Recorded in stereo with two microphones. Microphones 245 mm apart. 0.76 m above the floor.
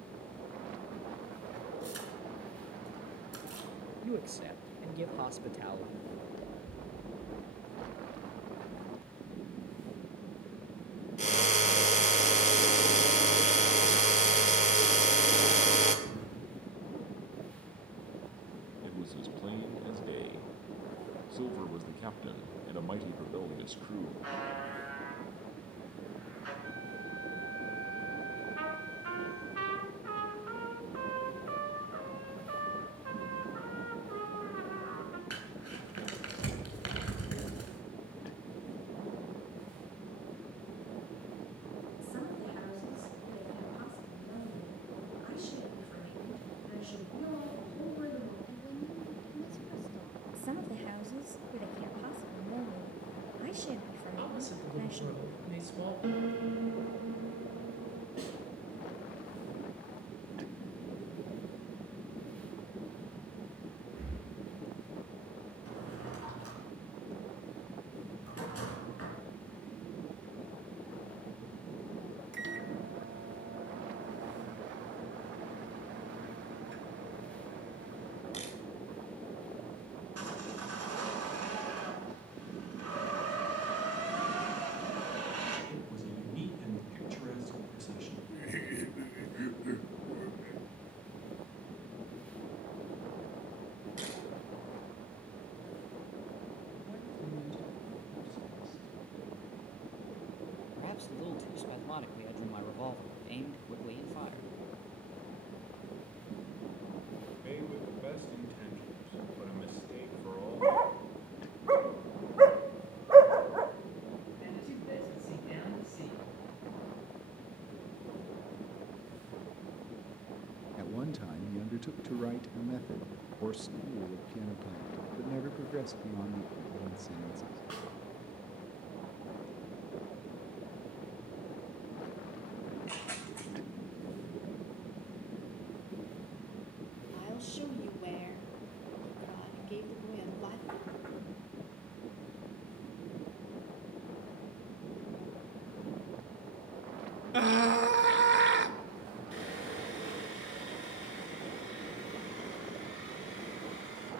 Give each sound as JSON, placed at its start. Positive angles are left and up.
{"t": 1.6, "sound": "keys jangling", "side_deg": -80, "distance_m": 6.5}
{"t": 4.0, "sound": "a man speaking", "side_deg": -40, "distance_m": 0.6}
{"t": 6.1, "sound": "running footsteps", "side_deg": 60, "distance_m": 1.9}
{"t": 11.2, "sound": "a drill", "side_deg": 30, "distance_m": 2.0}
{"t": 16.1, "sound": "an explosion", "side_deg": 85, "distance_m": 9.5}
{"t": 18.8, "sound": "a man speaking", "side_deg": -20, "distance_m": 1.1}
{"t": 24.2, "sound": "a buzzer", "side_deg": 85, "distance_m": 7.5}
{"t": 26.6, "sound": "a flute", "side_deg": -70, "distance_m": 5.5}
{"t": 28.6, "sound": "a trumpet", "side_deg": -80, "distance_m": 2.5}
{"t": 35.3, "sound": "crumpling", "side_deg": 80, "distance_m": 3.5}
{"t": 42.0, "sound": "a woman speaking", "side_deg": 60, "distance_m": 9.0}
{"t": 48.5, "sound": "a woman speaking", "side_deg": 15, "distance_m": 1.2}
{"t": 50.4, "sound": "a woman speaking", "side_deg": -30, "distance_m": 1.2}
{"t": 54.2, "sound": "a woman speaking", "side_deg": -45, "distance_m": 3.5}
{"t": 56.0, "sound": "a piano", "side_deg": -70, "distance_m": 1.4}
{"t": 58.2, "sound": "a snare drum", "side_deg": -60, "distance_m": 6.5}
{"t": 64.0, "sound": "breathing", "side_deg": 55, "distance_m": 9.5}
{"t": 65.7, "sound": "a drawer", "side_deg": 70, "distance_m": 7.0}
{"t": 72.3, "sound": "a microwave", "side_deg": -50, "distance_m": 1.0}
{"t": 78.3, "sound": "a camera shutter", "side_deg": 25, "distance_m": 3.5}
{"t": 80.2, "sound": "sawing", "side_deg": -80, "distance_m": 7.0}
{"t": 85.7, "sound": "a man speaking", "side_deg": 0, "distance_m": 5.5}
{"t": 88.3, "sound": "laughter", "side_deg": 45, "distance_m": 1.3}
{"t": 94.0, "sound": "a camera shutter", "side_deg": -30, "distance_m": 7.5}
{"t": 96.8, "sound": "a woman speaking", "side_deg": 0, "distance_m": 5.0}
{"t": 100.8, "sound": "a man speaking", "side_deg": 25, "distance_m": 1.0}
{"t": 107.4, "sound": "a man speaking", "side_deg": -10, "distance_m": 3.0}
{"t": 110.6, "sound": "a dog barking", "side_deg": -15, "distance_m": 1.0}
{"t": 114.4, "sound": "a man speaking", "side_deg": 35, "distance_m": 6.0}
{"t": 120.8, "sound": "a man speaking", "side_deg": 0, "distance_m": 0.8}
{"t": 127.7, "sound": "a snare drum", "side_deg": 80, "distance_m": 6.5}
{"t": 132.7, "sound": "tearing paper", "side_deg": 10, "distance_m": 5.0}
{"t": 137.1, "sound": "a woman speaking", "side_deg": 25, "distance_m": 2.0}
{"t": 140.7, "sound": "knocking", "side_deg": -10, "distance_m": 5.0}
{"t": 147.3, "sound": "a scream", "side_deg": -50, "distance_m": 1.3}
{"t": 149.3, "sound": "sawing", "side_deg": 50, "distance_m": 9.0}